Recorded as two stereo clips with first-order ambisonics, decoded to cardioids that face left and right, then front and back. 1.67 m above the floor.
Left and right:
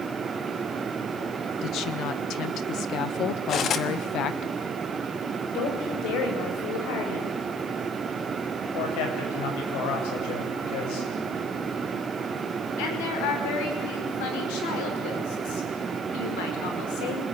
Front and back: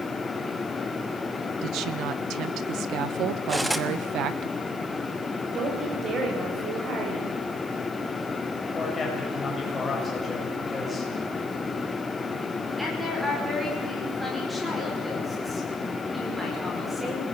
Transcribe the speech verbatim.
Did she not tempt the scaffold by the very fact? Don't eat dairy or food hardy. Or captive come before us, because. And there are very few funny childhoods. You might almost say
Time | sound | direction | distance
1.6 | a woman speaking | 135° left | 1.4 m
3.5 | cutlery clinking | 105° left | 1.2 m
5.5 | a woman speaking | 120° left | 7 m
8.7 | a man speaking | 80° left | 8.5 m
12.8 | a woman speaking | 95° left | 5.5 m